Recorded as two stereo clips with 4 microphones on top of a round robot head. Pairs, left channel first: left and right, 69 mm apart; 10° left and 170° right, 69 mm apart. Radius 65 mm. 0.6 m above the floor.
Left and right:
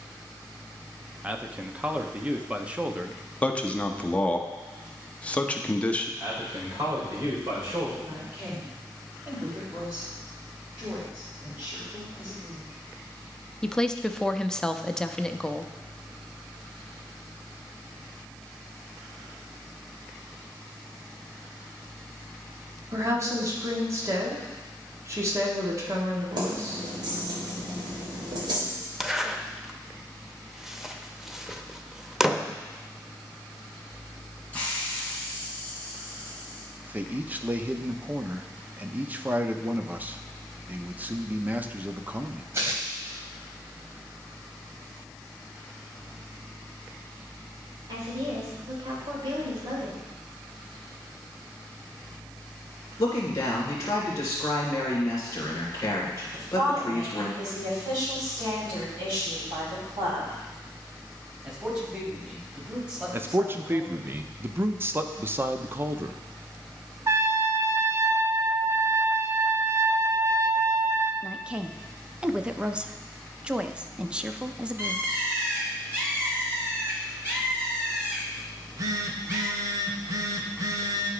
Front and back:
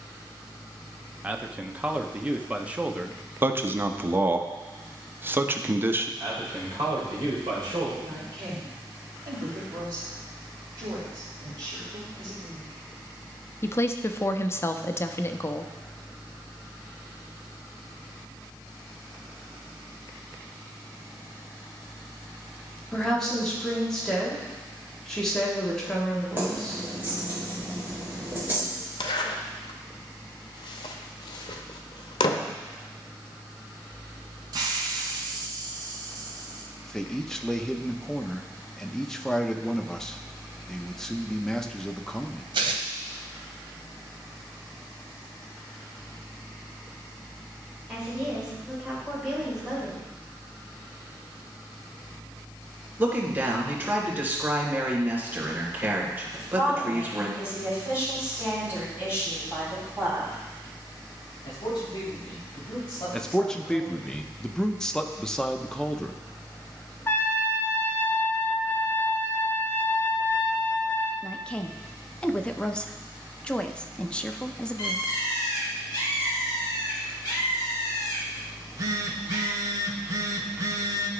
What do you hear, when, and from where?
1.2 s a man speaking: 130° right, 0.7 m
3.4 s a man speaking: 150° left, 0.7 m
6.2 s a man speaking: 135° right, 3 m
8.0 s a woman speaking: 160° right, 3.5 m
13.6 s a woman speaking: 15° left, 0.6 m
22.9 s a woman speaking: 70° right, 1.7 m
26.4 s keys jangling: 105° right, 1.8 m
29.0 s a zipper: 5° right, 0.7 m
34.5 s a hiss: 165° left, 1.0 m
36.8 s a man speaking: 65° right, 0.6 m
42.5 s tearing paper: 155° right, 0.8 m
47.9 s a woman speaking: 90° right, 3 m
53.0 s a man speaking: 135° left, 2.5 m
56.3 s a woman speaking: 105° right, 3.5 m
61.4 s a man speaking: 20° right, 3.5 m
63.1 s a man speaking: 65° right, 0.6 m
67.1 s a trumpet: 45° right, 0.7 m
71.2 s a woman speaking: 40° right, 0.6 m
74.8 s a bird: 35° right, 3 m
78.5 s a phone buzzing: 130° right, 0.8 m